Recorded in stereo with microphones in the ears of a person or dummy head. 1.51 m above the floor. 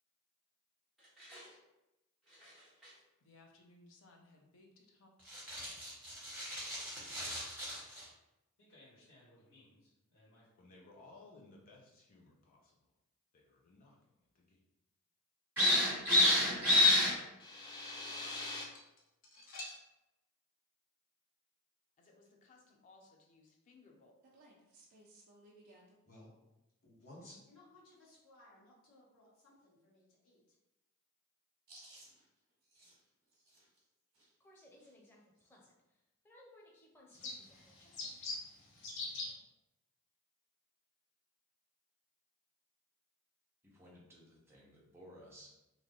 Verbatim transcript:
The afternoon sun had baked it hot. I think I understand what he means, and my... When they were all in the best humor possible, they heard a knocking at the gate. As it was the custom also to use finger bowls. At length, space slowly began to... Well, once... You're not much of a squire not to have brought something for me to eat. Of course, it isn't exactly pleasant, but I'm going to keep on speaking to her. He pointed to the thing that bore us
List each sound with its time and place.
1.0 s cutlery clinking: centre (ahead or behind), 1.2 m
3.2 s a woman speaking: 80° left, 0.8 m
5.2 s a crack: 5° left (ahead or behind), 1.1 m
8.6 s a man speaking: 80° left, 1.8 m
10.6 s a man speaking: 45° left (ahead or behind), 0.8 m
15.6 s a drill: 10° right (ahead or behind), 1.7 m
17.4 s a hair dryer: 25° left (ahead or behind), 0.5 m
18.8 s dishes clattering: 55° left (ahead or behind), 0.8 m
22.0 s a woman speaking: 45° left (ahead or behind), 0.7 m
24.2 s a woman speaking: 45° right (ahead or behind), 0.7 m
26.1 s a man speaking: 50° left (ahead or behind), 1.4 m
27.5 s a woman speaking: 85° left, 1.6 m
31.7 s chewing: 20° right (ahead or behind), 1.6 m
34.4 s a woman speaking: 15° left (ahead or behind), 0.6 m
37.1 s a bird: 75° left (ahead or behind), 1.1 m
43.6 s a man speaking: 10° right (ahead or behind), 1.0 m